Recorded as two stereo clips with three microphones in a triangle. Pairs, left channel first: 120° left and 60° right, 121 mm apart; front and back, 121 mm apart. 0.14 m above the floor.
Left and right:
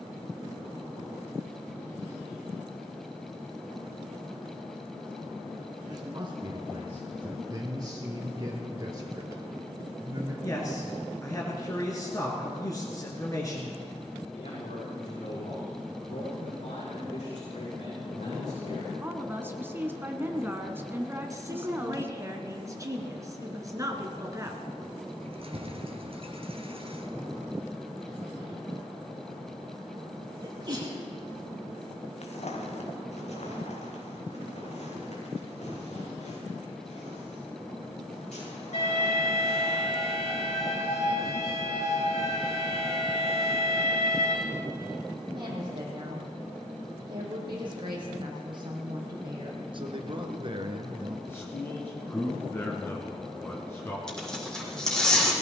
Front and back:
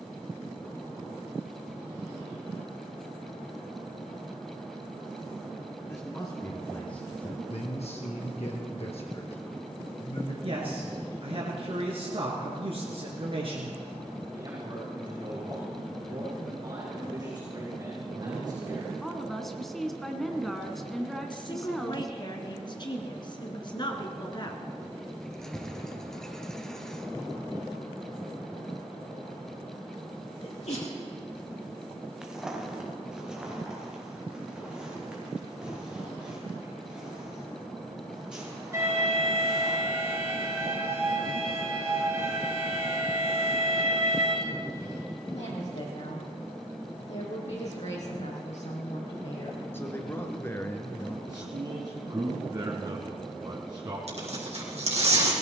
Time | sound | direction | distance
5.8 | a man speaking | 50° right | 1.6 m
7.5 | a man speaking | 10° right | 2.5 m
10.4 | a man speaking | 175° left | 2 m
14.3 | a man speaking | 125° left | 6.5 m
19.0 | a woman speaking | 85° right | 1.2 m
21.3 | a woman speaking | 15° right | 2 m
25.2 | keys jangling | 85° right | 1.5 m
30.4 | a sneeze | 10° right | 5 m
32.2 | footsteps | 95° left | 3 m
38.7 | an alarm | 115° left | 6 m
45.3 | a woman speaking | 10° right | 5 m
49.7 | a man speaking | 60° right | 1.8 m
51.3 | a man speaking | 175° left | 2.0 m
54.1 | tearing paper | 155° right | 3.5 m